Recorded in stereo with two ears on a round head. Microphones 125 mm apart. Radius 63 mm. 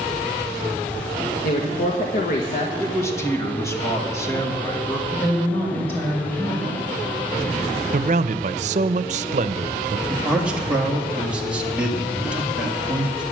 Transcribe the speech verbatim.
They were both at Teresa. It was Teeter who spotted Sandpiper. Surrounded by so much splendor, the arched brow of Moses knitted and took that point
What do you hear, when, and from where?
1.4 s a woman speaking: 70° left (ahead or behind), 1.4 m
2.8 s a man speaking: 20° left (ahead or behind), 1.8 m
5.1 s a woman speaking: 20° left (ahead or behind), 6 m
7.9 s a man speaking: 50° right (ahead or behind), 0.5 m
10.1 s a man speaking: 10° right (ahead or behind), 2 m